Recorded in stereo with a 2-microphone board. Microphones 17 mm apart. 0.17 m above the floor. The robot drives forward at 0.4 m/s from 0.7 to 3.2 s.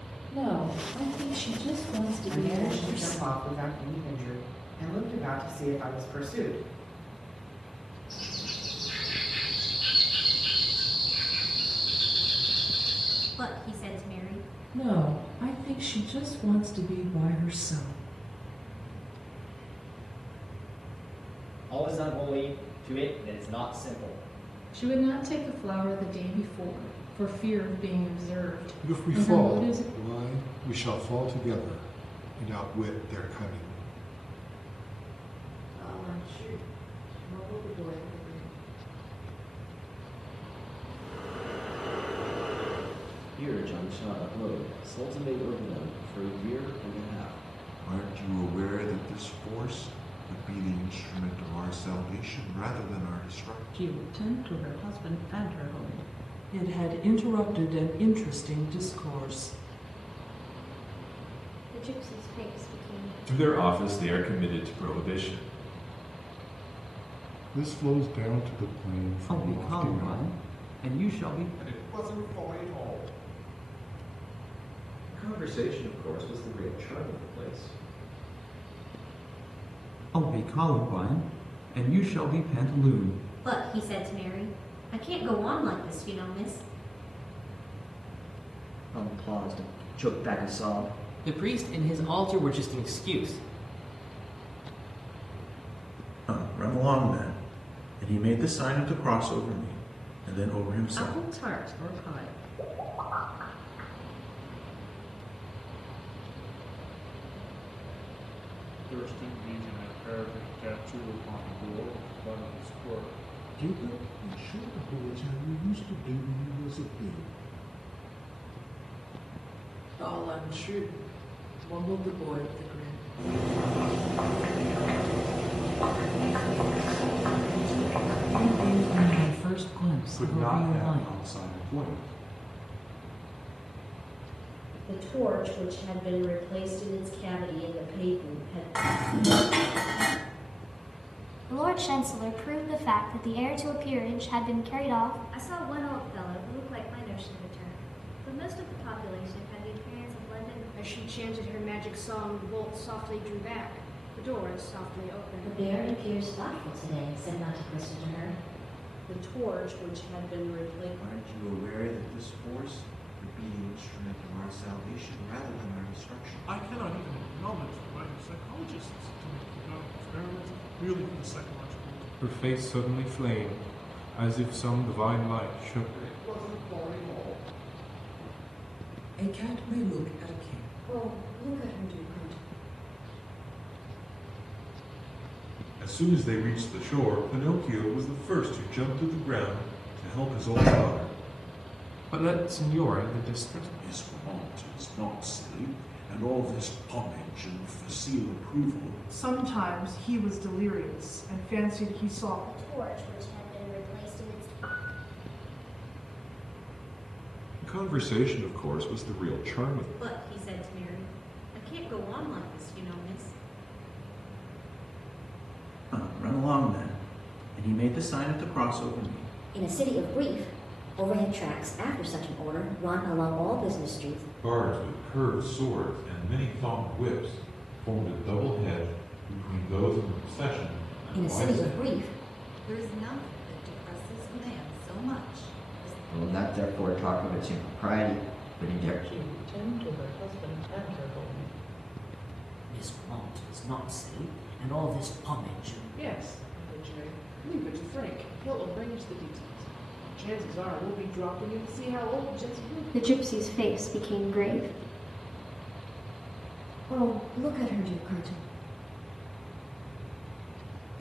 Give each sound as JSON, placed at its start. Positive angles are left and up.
{"t": 0.3, "sound": "a woman speaking", "side_deg": -15, "distance_m": 4.5}
{"t": 2.3, "sound": "a man speaking", "side_deg": -70, "distance_m": 4.5}
{"t": 8.1, "sound": "a bird", "side_deg": -10, "distance_m": 3.0}
{"t": 13.4, "sound": "a woman speaking", "side_deg": 40, "distance_m": 1.7}
{"t": 14.7, "sound": "a woman speaking", "side_deg": -60, "distance_m": 2.0}
{"t": 21.7, "sound": "a man speaking", "side_deg": 15, "distance_m": 2.5}
{"t": 24.7, "sound": "a woman speaking", "side_deg": -25, "distance_m": 2.5}
{"t": 28.8, "sound": "a man speaking", "side_deg": -20, "distance_m": 1.5}
{"t": 35.8, "sound": "a woman speaking", "side_deg": -30, "distance_m": 3.5}
{"t": 40.9, "sound": "breathing", "side_deg": -85, "distance_m": 3.5}
{"t": 43.4, "sound": "a man speaking", "side_deg": -30, "distance_m": 2.5}
{"t": 47.9, "sound": "a man speaking", "side_deg": 10, "distance_m": 1.4}
{"t": 53.7, "sound": "a woman speaking", "side_deg": -25, "distance_m": 1.8}
{"t": 56.5, "sound": "a woman speaking", "side_deg": -20, "distance_m": 1.4}
{"t": 61.7, "sound": "a woman speaking", "side_deg": -30, "distance_m": 3.0}
{"t": 63.3, "sound": "a man speaking", "side_deg": 20, "distance_m": 1.5}
{"t": 67.5, "sound": "a man speaking", "side_deg": 20, "distance_m": 1.1}
{"t": 69.3, "sound": "a man speaking", "side_deg": 30, "distance_m": 1.4}
{"t": 71.6, "sound": "a man speaking", "side_deg": -10, "distance_m": 4.5}
{"t": 75.1, "sound": "a man speaking", "side_deg": -35, "distance_m": 2.5}
{"t": 80.1, "sound": "a man speaking", "side_deg": 10, "distance_m": 1.4}
{"t": 83.5, "sound": "a woman speaking", "side_deg": -45, "distance_m": 1.8}
{"t": 88.9, "sound": "a man speaking", "side_deg": 50, "distance_m": 1.7}
{"t": 91.2, "sound": "a man speaking", "side_deg": -25, "distance_m": 1.1}
{"t": 96.3, "sound": "a man speaking", "side_deg": -40, "distance_m": 1.9}
{"t": 101.0, "sound": "a woman speaking", "side_deg": -40, "distance_m": 1.6}
{"t": 102.6, "sound": "a pop", "side_deg": -25, "distance_m": 3.0}
{"t": 108.9, "sound": "a man speaking", "side_deg": 0, "distance_m": 3.0}
{"t": 113.6, "sound": "a man speaking", "side_deg": 35, "distance_m": 1.6}
{"t": 120.0, "sound": "a woman speaking", "side_deg": -45, "distance_m": 3.5}
{"t": 123.2, "sound": "boiling", "side_deg": -75, "distance_m": 2.5}
{"t": 128.3, "sound": "a woman speaking", "side_deg": 30, "distance_m": 1.2}
{"t": 130.1, "sound": "a man speaking", "side_deg": 15, "distance_m": 1.4}
{"t": 134.9, "sound": "a woman speaking", "side_deg": -10, "distance_m": 3.0}
{"t": 138.8, "sound": "dishes clattering", "side_deg": -5, "distance_m": 0.7}
{"t": 141.5, "sound": "a woman speaking", "side_deg": 15, "distance_m": 1.1}
{"t": 145.3, "sound": "a woman speaking", "side_deg": 15, "distance_m": 1.9}
{"t": 150.8, "sound": "a woman speaking", "side_deg": -20, "distance_m": 2.5}
{"t": 155.4, "sound": "a woman speaking", "side_deg": -55, "distance_m": 5.0}
{"t": 159.1, "sound": "a woman speaking", "side_deg": -5, "distance_m": 3.5}
{"t": 161.0, "sound": "a man speaking", "side_deg": -55, "distance_m": 3.0}
{"t": 166.5, "sound": "a man speaking", "side_deg": -20, "distance_m": 1.6}
{"t": 172.2, "sound": "a man speaking", "side_deg": 25, "distance_m": 1.1}
{"t": 175.9, "sound": "a man speaking", "side_deg": -65, "distance_m": 3.5}
{"t": 179.2, "sound": "a woman speaking", "side_deg": 20, "distance_m": 3.0}
{"t": 180.9, "sound": "a woman speaking", "side_deg": -40, "distance_m": 4.0}
{"t": 185.8, "sound": "a man speaking", "side_deg": -55, "distance_m": 3.0}
{"t": 190.6, "sound": "a door slam", "side_deg": -35, "distance_m": 4.0}
{"t": 192.1, "sound": "a man speaking", "side_deg": -20, "distance_m": 1.0}
{"t": 193.8, "sound": "a man speaking", "side_deg": 20, "distance_m": 2.0}
{"t": 199.1, "sound": "a woman speaking", "side_deg": -35, "distance_m": 1.8}
{"t": 202.5, "sound": "a woman speaking", "side_deg": -40, "distance_m": 4.0}
{"t": 204.6, "sound": "a piano", "side_deg": 45, "distance_m": 2.0}
{"t": 207.6, "sound": "a man speaking", "side_deg": 20, "distance_m": 1.1}
{"t": 210.0, "sound": "a woman speaking", "side_deg": 40, "distance_m": 3.0}
{"t": 215.9, "sound": "a man speaking", "side_deg": 35, "distance_m": 1.9}
{"t": 219.5, "sound": "a woman speaking", "side_deg": -35, "distance_m": 4.5}
{"t": 224.4, "sound": "a man speaking", "side_deg": -65, "distance_m": 4.0}
{"t": 231.1, "sound": "a woman speaking", "side_deg": 25, "distance_m": 1.5}
{"t": 232.7, "sound": "a woman speaking", "side_deg": 40, "distance_m": 2.0}
{"t": 236.1, "sound": "a man speaking", "side_deg": -30, "distance_m": 1.6}
{"t": 239.0, "sound": "a woman speaking", "side_deg": 0, "distance_m": 4.5}
{"t": 242.7, "sound": "a man speaking", "side_deg": 15, "distance_m": 1.4}
{"t": 245.9, "sound": "a woman speaking", "side_deg": -75, "distance_m": 4.0}
{"t": 252.9, "sound": "a woman speaking", "side_deg": 25, "distance_m": 1.2}
{"t": 256.9, "sound": "a woman speaking", "side_deg": -40, "distance_m": 3.5}